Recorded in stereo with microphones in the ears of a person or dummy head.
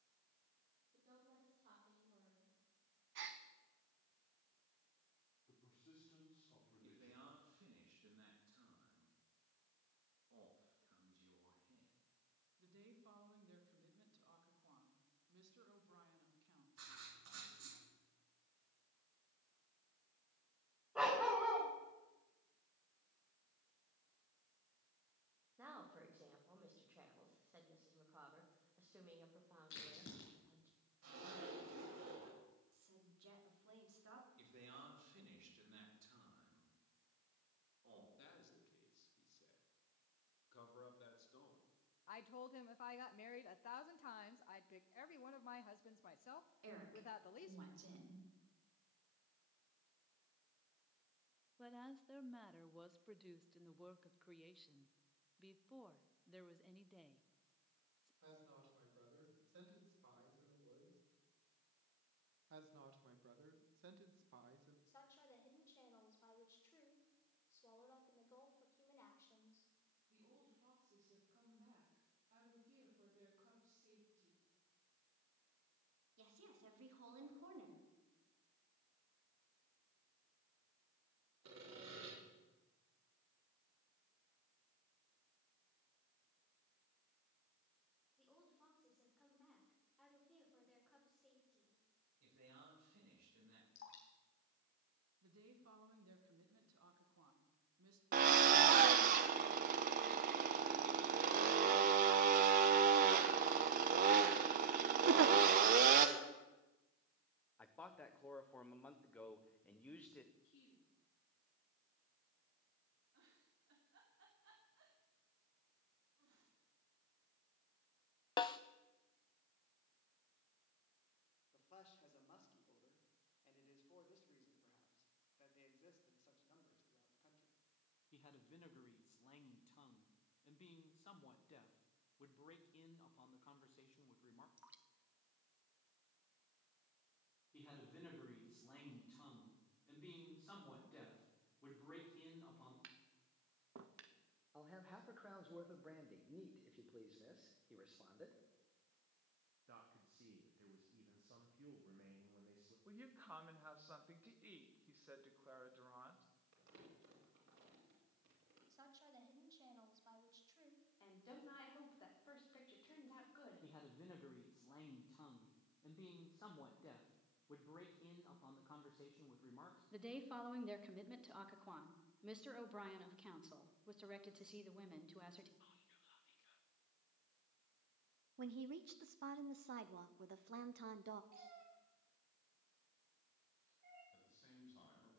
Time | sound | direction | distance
0.9 | a woman speaking | 35° right (ahead or behind) | 6 m
3.1 | a gasp | 55° right (ahead or behind) | 1.0 m
5.5 | a man speaking | 30° left (ahead or behind) | 5 m
6.8 | a man speaking | 75° right (ahead or behind) | 2.5 m
12.6 | a woman speaking | 65° right (ahead or behind) | 2.5 m
16.8 | writing | 80° right | 3.5 m
20.9 | a dog barking | 5° right (ahead or behind) | 4.5 m
25.6 | a woman speaking | 15° right (ahead or behind) | 3 m
29.7 | a crack | 55° left (ahead or behind) | 5 m
31.0 | a zipper | 80° right | 6.5 m
32.7 | a woman speaking | 75° right (ahead or behind) | 4.5 m
34.4 | a man speaking | 75° right (ahead or behind) | 4.5 m
38.2 | a man speaking | 75° left (ahead or behind) | 3 m
42.1 | a woman speaking | 35° left (ahead or behind) | 0.7 m
46.6 | a woman speaking | 85° right | 5 m
51.6 | a woman speaking | 5° left (ahead or behind) | 0.9 m
58.2 | a woman speaking | 85° right | 9 m
62.5 | a woman speaking | 65° right (ahead or behind) | 1.4 m
64.9 | a woman speaking | 25° left (ahead or behind) | 2.5 m
70.1 | a woman speaking | 35° right (ahead or behind) | 4.5 m
76.2 | a woman speaking | 80° right | 4.5 m
81.4 | sawing | 75° right (ahead or behind) | 5 m
88.2 | a woman speaking | centre (ahead or behind) | 4.5 m
92.2 | a man speaking | 85° right | 7.5 m
93.8 | dripping | 55° left (ahead or behind) | 3 m
95.2 | a woman speaking | 85° right | 2 m
98.1 | a drill | 45° right (ahead or behind) | 1.1 m
105.1 | a giggle | 60° right (ahead or behind) | 0.8 m
107.6 | a man speaking | 5° left (ahead or behind) | 0.8 m
110.4 | a woman speaking | 65° left (ahead or behind) | 4.5 m
113.1 | a giggle | 65° right (ahead or behind) | 3.5 m
118.4 | a snare drum | 20° left (ahead or behind) | 0.5 m
121.5 | a man speaking | 45° left (ahead or behind) | 3.5 m
128.1 | a man speaking | 30° left (ahead or behind) | 1.3 m
134.6 | dripping | 5° right (ahead or behind) | 1.1 m
137.5 | a man speaking | 5° left (ahead or behind) | 4 m
142.8 | tapping | 70° right (ahead or behind) | 1.0 m
144.5 | a man speaking | 5° right (ahead or behind) | 1.0 m
149.7 | a man speaking | 50° right (ahead or behind) | 1.6 m
152.8 | a woman speaking | 15° right (ahead or behind) | 1.4 m
156.5 | crumpling | 65° right (ahead or behind) | 4.5 m
158.7 | a woman speaking | 15° right (ahead or behind) | 3 m
161.0 | a woman speaking | 20° left (ahead or behind) | 3.5 m
163.6 | a man speaking | 15° left (ahead or behind) | 1.5 m
169.9 | a woman speaking | centre (ahead or behind) | 1.7 m
175.6 | whispering | 65° left (ahead or behind) | 1.7 m
178.4 | a woman speaking | 45° right (ahead or behind) | 0.6 m
181.3 | a cat meowing | 45° right (ahead or behind) | 3.5 m
184.1 | a man speaking | 35° left (ahead or behind) | 6.5 m